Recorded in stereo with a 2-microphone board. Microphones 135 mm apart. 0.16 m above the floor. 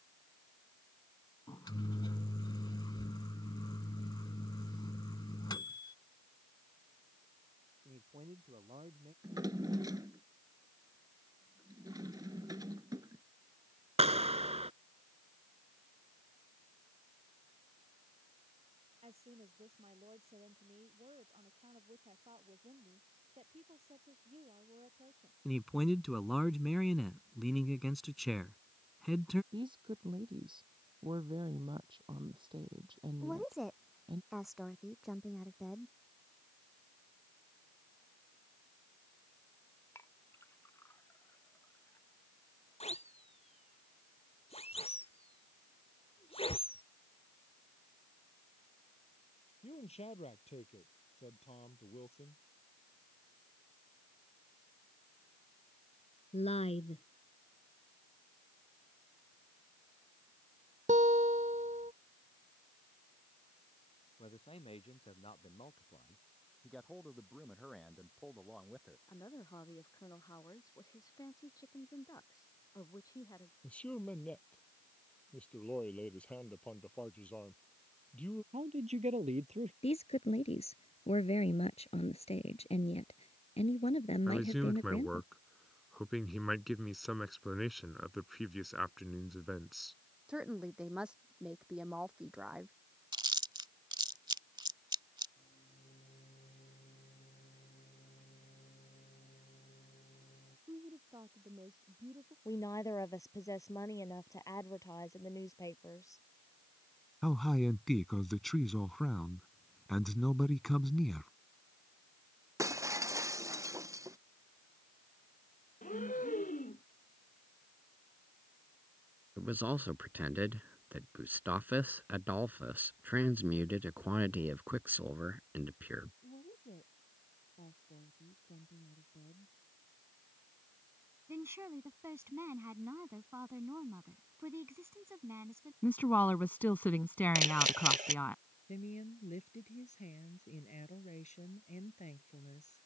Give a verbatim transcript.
He pointed to a large mix. As soon as this my lord said unto me words on account of which I thought within me that people such as you are were approaching. And he pointed to a large marionette leaning against a chair, head turned. These good ladies were very much on the stage. And what is it? And asked Dorothy, jumping out of bed. You and Shadrach take it, said Tom to Wilson. Live. Where the same agents have not been multiplied, he got hold of the broom at her end and pulled along with her. Another hobby of Colonel Howard's was his fancy chickens and ducks, of which he had a... Monsieur Manette. Mister Lorry laid his hand upon Defarge's arm. Do you... How did you get a lead through? These good ladies were very much on the stage, and yet any one of them I might have been a grandma. I resumed my work, hoping he might give me some explanation of the previous afternoon's events. Certainly they must make the Amalfi Drive. Who would have thought of the most beautiful... We neither of us possess money enough to advertise in the newspapers. How high and thick are the trees all round, and nobody comes near. It was also pretended that Gustavus Adolphus transmuted a quantity of quicksilver into pure... What is it? Asked Dorothy, jumping out of bed. Then surely the first man had neither father nor mother, for the existence of man is for... Mister Waller was still sitting staring out across the aisle. Simeon lifted his hands in adoration and thankfulness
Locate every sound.
1.5 s a microwave: 35° left (ahead or behind)
7.8 s a man speaking: 50° right (ahead or behind)
9.2 s a drawer: 30° right (ahead or behind)
14.0 s a clap: 50° right (ahead or behind)
19.0 s a woman speaking: 50° right (ahead or behind)
25.4 s a man speaking: centre (ahead or behind)
29.5 s a woman speaking: 35° right (ahead or behind)
33.2 s a woman speaking: centre (ahead or behind)
40.0 s a clink: 20° left (ahead or behind)
42.8 s a siren: 50° left (ahead or behind); by 46.8 s 45° left (ahead or behind)
49.6 s a man speaking: 50° left (ahead or behind)
56.3 s a woman speaking: 55° left (ahead or behind)
60.9 s a guitar: 65° right (ahead or behind)
64.2 s a man speaking: 45° left (ahead or behind)
66.6 s a man speaking: centre (ahead or behind)
69.1 s a woman speaking: 25° left (ahead or behind)
73.6 s a man speaking: 10° left (ahead or behind)
78.5 s a man speaking: 55° right (ahead or behind)
79.8 s a woman speaking: 50° left (ahead or behind)
84.3 s a man speaking: centre (ahead or behind)
90.3 s a woman speaking: 5° right (ahead or behind)
93.1 s chewing: 35° right (ahead or behind)
95.4 s a microwave: 80° left
100.7 s a woman speaking: 30° right (ahead or behind)
102.5 s a woman speaking: 25° left (ahead or behind)
107.2 s a man speaking: centre (ahead or behind)
112.6 s breaking glass: 25° right (ahead or behind)
115.8 s breathing: 75° left (ahead or behind)
119.4 s a man speaking: 15° right (ahead or behind)
126.2 s a woman speaking: 80° left
131.3 s a woman speaking: 20° right (ahead or behind)
135.8 s a woman speaking: 15° left (ahead or behind)
137.3 s a camera shutter: 80° right
138.7 s a woman speaking: 60° left (ahead or behind)